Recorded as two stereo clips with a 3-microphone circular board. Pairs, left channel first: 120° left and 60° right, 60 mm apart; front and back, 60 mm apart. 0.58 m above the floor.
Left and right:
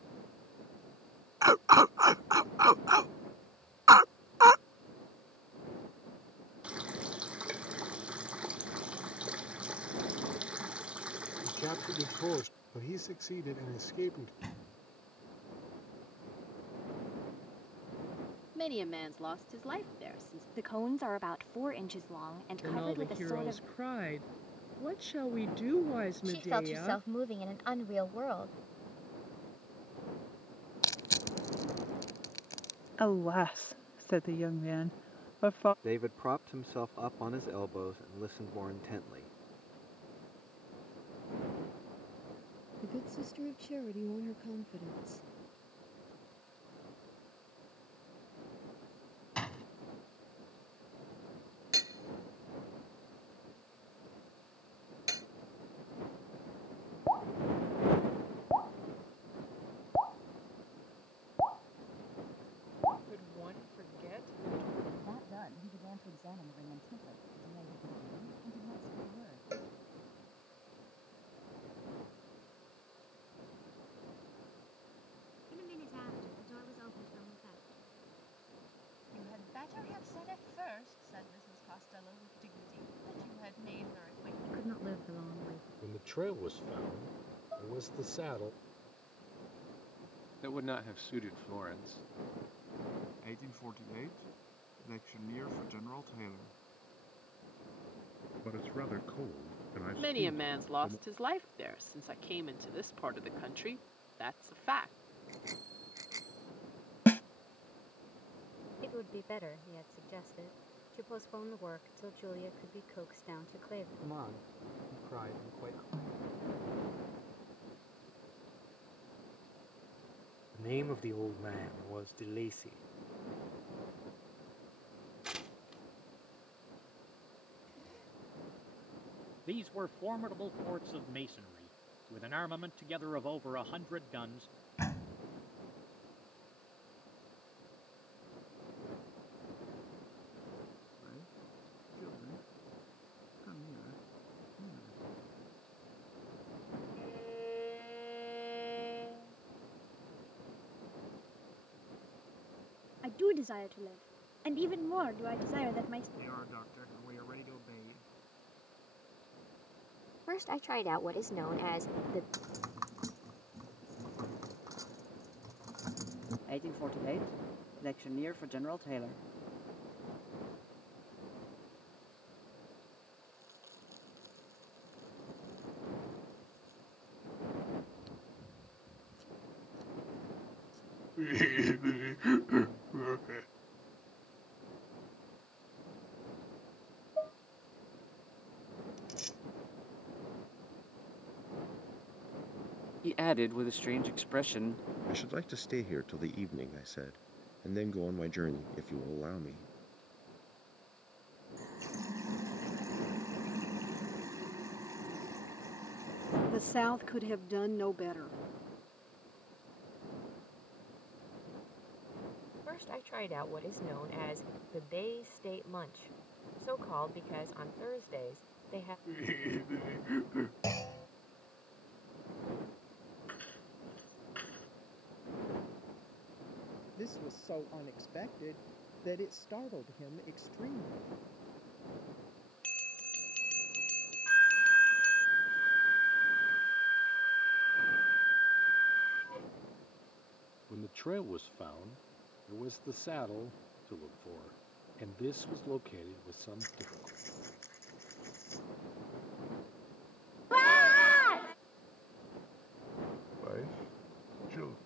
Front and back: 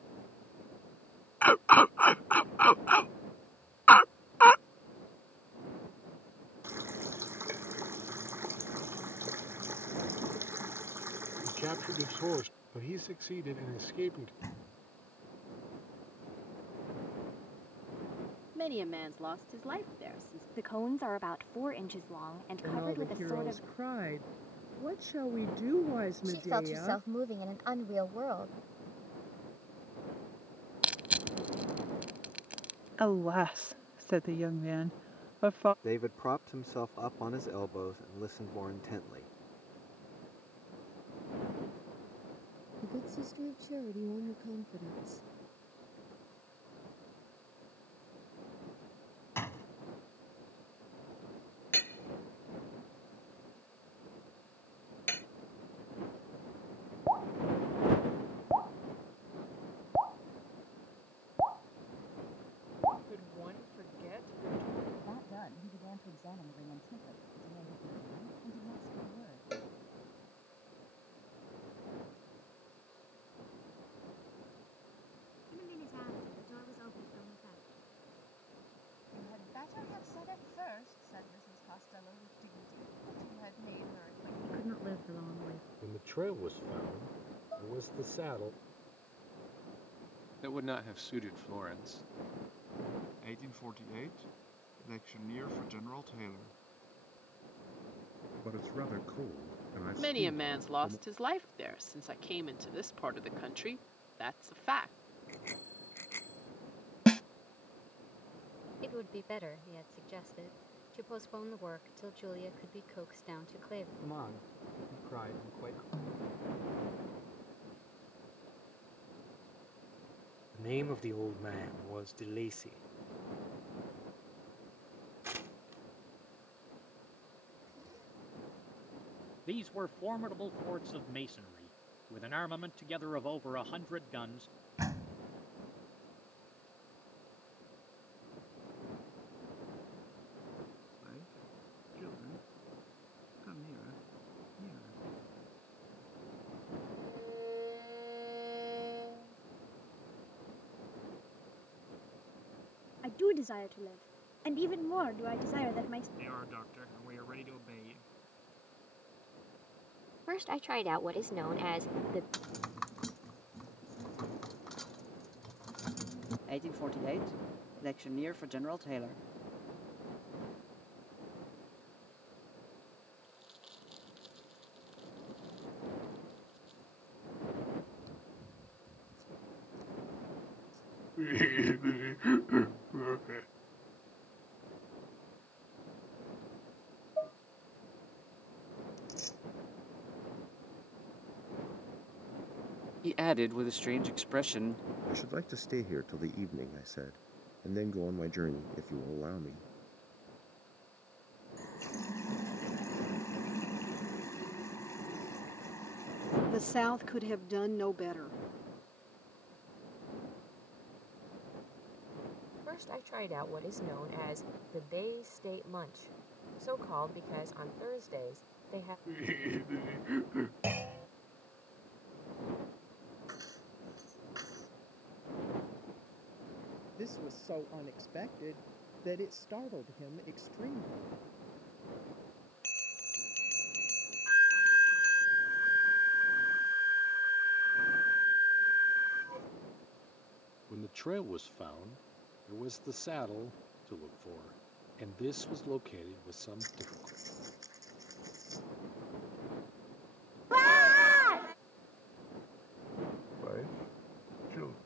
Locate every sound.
1.4 s a dog barking: 60° right
6.6 s a running tap: 130° right
11.4 s a man speaking: 125° left
14.4 s a door slam: 35° left
18.6 s a woman speaking: 165° right
20.6 s a woman speaking: 45° left
22.6 s a woman speaking: 150° right
26.2 s a woman speaking: 165° right
30.8 s crushing: 115° left
33.0 s a woman speaking: 140° left
35.8 s a man speaking: 10° right
42.8 s a woman speaking: 155° right
49.4 s a door slam: 50° left
51.7 s hammering: 50° right
57.1 s dripping: 150° left
63.1 s a woman speaking: 120° right
65.0 s a woman speaking: 25° right
69.5 s a cowbell: 90° right
75.5 s a woman speaking: 50° left
79.1 s a woman speaking: 30° left
84.4 s a woman speaking: 120° right
85.8 s a man speaking: 135° right
87.5 s dishes clattering: 15° left
90.4 s a man speaking: 100° left
93.2 s a man speaking: 75° left
98.4 s a man speaking: straight behind
100.0 s a woman speaking: 110° right
105.3 s a bicycle bell: 50° right
107.1 s a snare drum: 75° left
108.8 s a woman speaking: 75° left
114.0 s a man speaking: 40° right
115.9 s a snare drum: 30° right
120.5 s a man speaking: 70° left
125.2 s tearing paper: 135° right
127.6 s a zipper: 155° right
129.5 s a man speaking: 50° right
134.8 s a door slam: 160° left
141.0 s a man speaking: 110° left
147.0 s a violin: 175° right
153.0 s a woman speaking: 15° right
156.2 s a man speaking: 100° left
160.3 s a woman speaking: 120° left
162.3 s a rattle: 80° right
166.5 s a man speaking: 110° left
173.2 s crumpling: 100° right
177.8 s chewing: 150° right
181.2 s laughter: 45° left
187.2 s dishes clattering: 55° left
189.0 s tearing paper: 20° left
193.0 s a man speaking: 125° left
195.1 s a man speaking: 150° right
201.6 s a running tap: 35° right
206.5 s a woman speaking: 70° left
212.7 s a woman speaking: 170° left
219.1 s laughter: 140° left
220.6 s a clunk: 130° left
223.3 s keys jangling: 175° right
227.0 s a woman speaking: 150° left
232.6 s a bell: 50° left
234.3 s a flute: straight behind
240.7 s a man speaking: 80° left
246.6 s scissors: 165° left
250.5 s a scream: 170° left
253.4 s a man speaking: 45° left